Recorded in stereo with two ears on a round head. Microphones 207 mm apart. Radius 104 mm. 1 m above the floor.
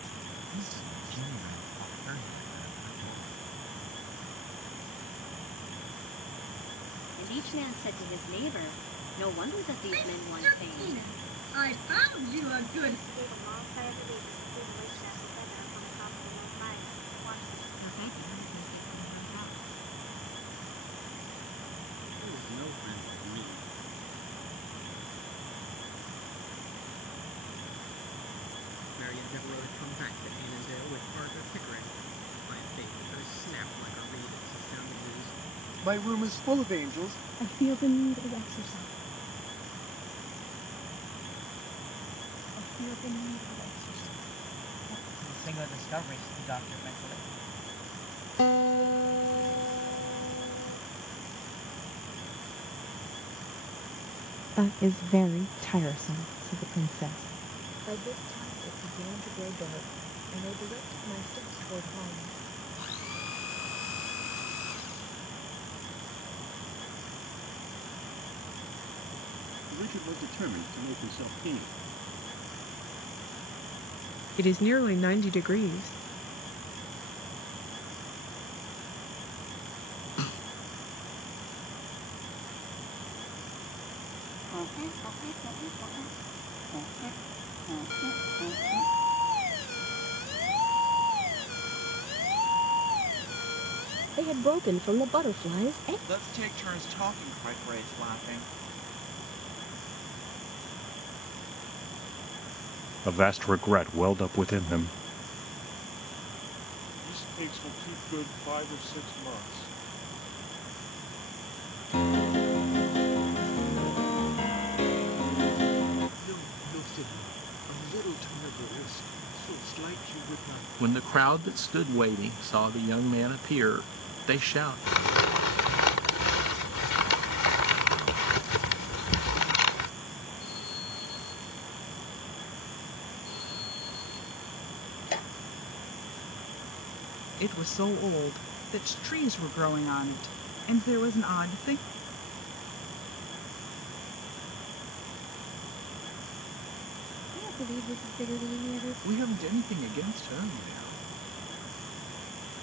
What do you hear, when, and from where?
0.5 s a man speaking: 65° right (ahead or behind)
7.2 s a woman speaking: 60° left (ahead or behind)
9.9 s a shout: 65° right (ahead or behind)
13.1 s a woman speaking: 60° right (ahead or behind)
17.8 s a woman speaking: 75° left (ahead or behind)
22.2 s a man speaking: 60° right (ahead or behind)
29.0 s a man speaking: 50° left (ahead or behind)
35.8 s a man speaking: 15° right (ahead or behind)
37.4 s a woman speaking: 20° left (ahead or behind)
42.6 s a woman speaking: 25° left (ahead or behind)
45.1 s a man speaking: 5° left (ahead or behind)
48.4 s a guitar: 80° left
54.6 s a woman speaking: 5° left (ahead or behind)
57.9 s a woman speaking: 5° right (ahead or behind)
62.8 s a blender: 65° left (ahead or behind)
69.7 s a man speaking: 70° right (ahead or behind)
74.4 s a woman speaking: 45° left (ahead or behind)
80.2 s a snare drum: 85° left
84.5 s a squeak: 5° left (ahead or behind)
87.9 s a siren: 85° left; by 94.1 s 65° left (ahead or behind)
94.2 s a woman speaking: 25° right (ahead or behind)
96.1 s a woman speaking: 50° right (ahead or behind)
103.0 s a man speaking: centre (ahead or behind)
107.0 s a man speaking: 25° left (ahead or behind)
111.9 s a piano: 25° left (ahead or behind)
116.2 s a woman speaking: 65° left (ahead or behind)
120.8 s a man speaking: 65° right (ahead or behind)
124.9 s crumpling: 75° left (ahead or behind)
130.4 s a phone ringing: 80° left
135.1 s dripping: 40° left (ahead or behind)
137.4 s a woman speaking: 60° left (ahead or behind)
147.3 s a woman speaking: 5° left (ahead or behind)
149.0 s a man speaking: 75° right (ahead or behind)